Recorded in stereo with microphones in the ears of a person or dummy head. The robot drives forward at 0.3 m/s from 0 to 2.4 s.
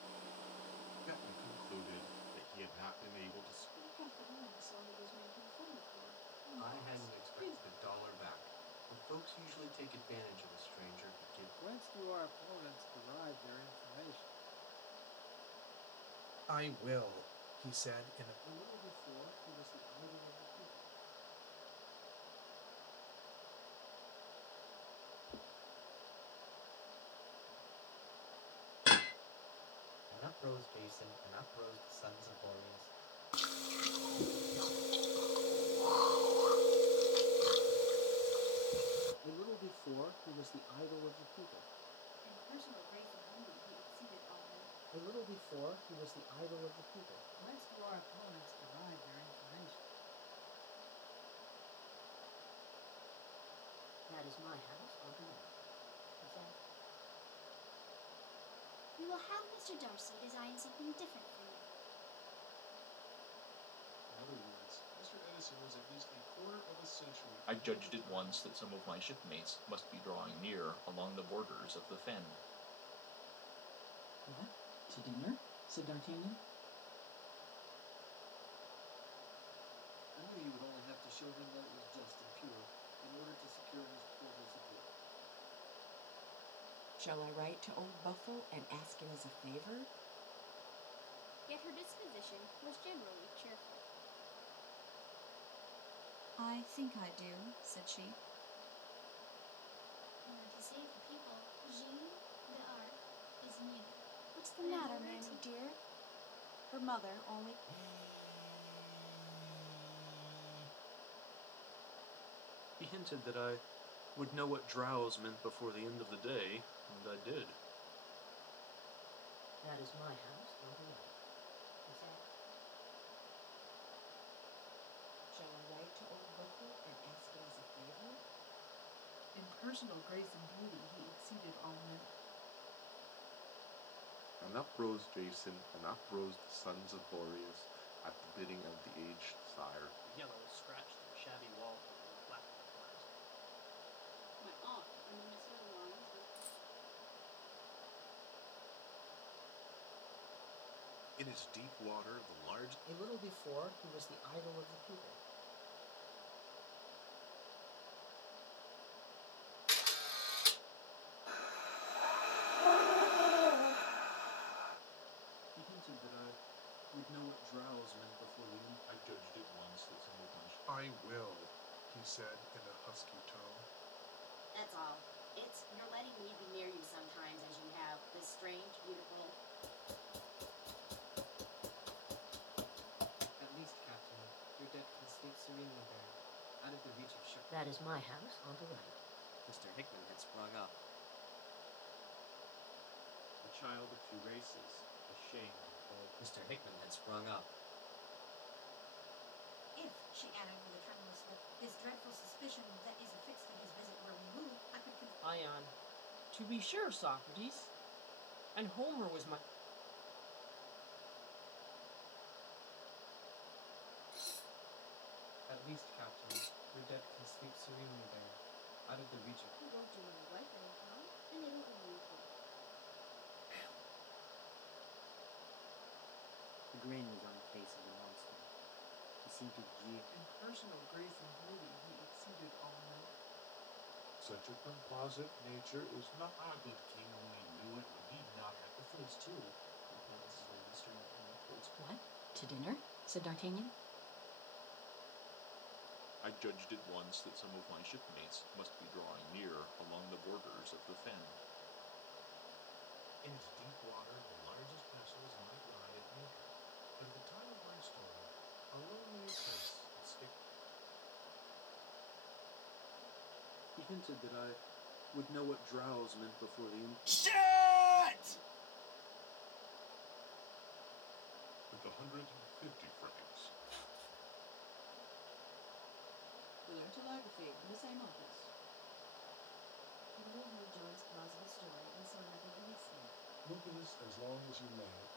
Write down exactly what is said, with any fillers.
Bettman concluded that he had not been able to speak. I hadn't expected a dollar back, but folks usually take advantage of a stranger who gives. Whence do our opponents derive their information? I will, he said in a... A little before, he was the idol of the people. And up rose Jason, and up rose the sons of Boreas. A little before, he was the idol of the people. In personal grace and beauty, he exceeded all men. A little before, he was the idol of the people. Whence do our opponents derive their information? That is my house, Uncle Mary. What's that? We will have Mister Darcy design something different for you. In other words, Mister Edison was at least a quarter of a century... I judged at once that some of my shipmates must be drawing near along the borders of the fen. What? To dinner? Said D'Artagnan. I knew you would only have to show him that it was just and pure in order to secure his quarter's appeal. Shall I write to old Buffle and ask it as a favor? Yet her disposition was generally cheerful. I think I do, said she. And to save the people, Jean d'Arc is needed. What's the matter, Mammy dear? Her mother only... He hinted that I would know what drowse meant before the end of the day, and I did. That is my house, number one. Is that... Shall I write to old Buffle and ask it as a favor? In personal grace and beauty, he exceeded all men. And up rose Jason, and up rose the sons of Boreas, at the bidding of the aged sire. The yellow scratched the shabby wallpaper and flattened the corners. My aunt, under Miss Erlewine, was... In its deep water, the large... A little before, he was the idol of the people. He hinted that I would know what drowse meant before leaving. I judged at once that some of my... I will, he said in a husky tone. That's all. It's you're letting me be near you sometimes as you have this strange, beautiful... At least, Captain, your deck can sleep serenely there, out of the reach of shock. That is my house on the right. Mister Hickman had sprung up. The child of two races, ashamed of both. Mister Hickman had sprung up. If, she added with a tremulous lip, his dreadful suspicion that is affixed to his visit were removed, I could conf- Ion. To be sure, Socrates. And Homer was my... At least, Captain, your dead can sleep serenely there, out of the reach of... You won't do my wife any harm, and they won't remove you. The grin was on the face of the monster. He seemed to jeer. In personal grace and beauty, he exceeded all men. Such a composite nature is not... Our good king only knew it when he did not have the face, too. What? To dinner? Said D'Artagnan. I judged at once that some of my shipmates must be drawing near along the borders of the fen. In its deep water, the largest vessels might ride at anchor. But at the time of my story, a lonely place had stick. He hinted that I would know what drowse meant before the end. Shit! With a hundred and fifty francs. We learn telegraphy in the same office. He heard Joy's plausible story and saw nothing amiss in it. Look at us as long as you may.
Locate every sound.
1.1 s a man speaking: 55° left (ahead or behind), 3.5 m; by 3.7 s 50° left (ahead or behind), 3.5 m
3.8 s a woman speaking: 30° left (ahead or behind), 2.5 m
6.6 s a man speaking: 55° left (ahead or behind), 2.5 m
11.6 s a man speaking: 35° left (ahead or behind), 0.6 m
16.5 s a man speaking: 30° right (ahead or behind), 0.6 m
18.4 s a man speaking: 75° left (ahead or behind), 2 m
25.3 s knocking: 55° left (ahead or behind), 0.7 m
30.1 s a man speaking: 45° left (ahead or behind), 3.5 m
33.3 s chewing: 70° left (ahead or behind), 0.9 m
39.2 s a man speaking: 80° left, 0.6 m
42.2 s a woman speaking: 30° left (ahead or behind), 1.9 m
44.9 s a man speaking: 15° right (ahead or behind), 0.7 m
47.4 s a man speaking: 70° left (ahead or behind), 1.1 m
54.1 s a woman speaking: 25° left (ahead or behind), 1.3 m
59.0 s a woman speaking: 40° left (ahead or behind), 1.5 m
64.1 s a man speaking: 60° left (ahead or behind), 1.5 m
67.5 s a man speaking: centre (ahead or behind), 1.3 m
74.3 s a woman speaking: 40° left (ahead or behind), 1.1 m
80.2 s a man speaking: 75° left (ahead or behind), 2.5 m
87.0 s a woman speaking: 40° right (ahead or behind), 0.6 m
91.5 s a woman speaking: 40° left (ahead or behind), 0.7 m
96.4 s a woman speaking: 45° right (ahead or behind), 0.7 m
100.3 s a woman speaking: 65° left (ahead or behind), 3.5 m
104.4 s a woman speaking: 10° left (ahead or behind), 0.8 m
107.7 s a phone buzzing: 50° left (ahead or behind), 0.8 m
112.8 s a man speaking: 5° right (ahead or behind), 0.7 m
119.6 s a woman speaking: 55° left (ahead or behind), 1.5 m
125.3 s a woman speaking: 30° right (ahead or behind), 1.8 m
129.3 s a woman speaking: 80° left, 1.5 m
134.4 s a man speaking: 15° left (ahead or behind), 0.8 m
140.1 s a man speaking: 10° left (ahead or behind), 1.0 m
144.4 s a woman speaking: 75° left (ahead or behind), 3 m
146.3 s a dropped coin: 50° left (ahead or behind), 1.4 m
151.2 s a man speaking: 70° left (ahead or behind), 0.7 m
152.9 s a man speaking: 5° right (ahead or behind), 1.0 m
159.7 s a camera shutter: 65° left (ahead or behind), 2.5 m
161.3 s breathing: 70° left (ahead or behind), 3 m
165.6 s a man speaking: 75° left (ahead or behind), 1.9 m
168.9 s a man speaking: 30° left (ahead or behind), 3 m
170.7 s a man speaking: centre (ahead or behind), 0.9 m
174.5 s a woman speaking: 35° left (ahead or behind), 3 m
179.6 s tapping: 65° left (ahead or behind), 2 m
183.4 s a man speaking: 75° left (ahead or behind), 2.5 m
187.5 s a woman speaking: centre (ahead or behind), 0.8 m
189.5 s a man speaking: 50° left (ahead or behind), 0.6 m
193.4 s a man speaking: 80° left, 1.6 m
196.2 s a man speaking: 65° left (ahead or behind), 2 m
199.8 s a woman speaking: 65° left (ahead or behind), 3 m
205.2 s a man speaking: 30° right (ahead or behind), 0.6 m
214.1 s dishes clattering: 40° left (ahead or behind), 0.7 m
215.5 s a man speaking: 75° left (ahead or behind), 1.4 m
219.6 s a woman speaking: 80° left, 2.5 m
223.5 s whispering: 70° left (ahead or behind), 0.6 m
226.7 s a man speaking: 45° left (ahead or behind), 0.6 m
230.1 s a woman speaking: 60° left (ahead or behind), 1.4 m
234.2 s a man speaking: 35° left (ahead or behind), 2 m
236.4 s a man speaking: 15° right (ahead or behind), 1.7 m
238.8 s a man speaking: 45° left (ahead or behind), 3.5 m
241.8 s a woman speaking: centre (ahead or behind), 0.9 m
246.2 s a man speaking: 70° left (ahead or behind), 0.6 m
253.2 s a man speaking: 45° left (ahead or behind), 3.5 m
259.3 s a squeak: 15° left (ahead or behind), 2.5 m
263.8 s a man speaking: 50° left (ahead or behind), 0.8 m
267.1 s a shout: 45° left (ahead or behind), 0.8 m
271.7 s a man speaking: 55° left (ahead or behind), 1.4 m
273.6 s a squeak: 45° left (ahead or behind), 3.5 m
276.7 s a woman speaking: 80° left, 3 m
280.2 s a woman speaking: 10° right (ahead or behind), 1.1 m
283.4 s a man speaking: 15° left (ahead or behind), 2 m